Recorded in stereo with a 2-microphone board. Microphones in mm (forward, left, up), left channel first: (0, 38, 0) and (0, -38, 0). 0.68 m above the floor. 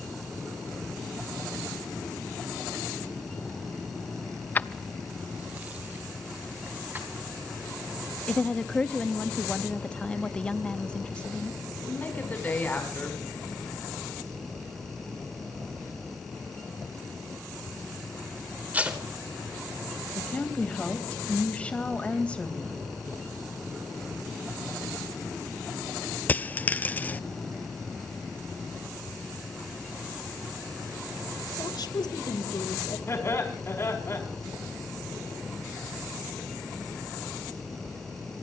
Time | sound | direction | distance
4.5 | keys jangling | 25° left (ahead or behind) | 0.5 m
8.3 | a woman speaking | 15° left (ahead or behind) | 0.7 m
11.8 | a woman speaking | 20° left (ahead or behind) | 6 m
18.7 | tape being pulled | 20° right (ahead or behind) | 3 m
20.1 | a woman speaking | 15° left (ahead or behind) | 3 m
26.3 | a dropped coin | 20° left (ahead or behind) | 0.7 m
31.5 | a woman speaking | 65° left (ahead or behind) | 2.5 m
33.1 | laughter | 35° left (ahead or behind) | 5 m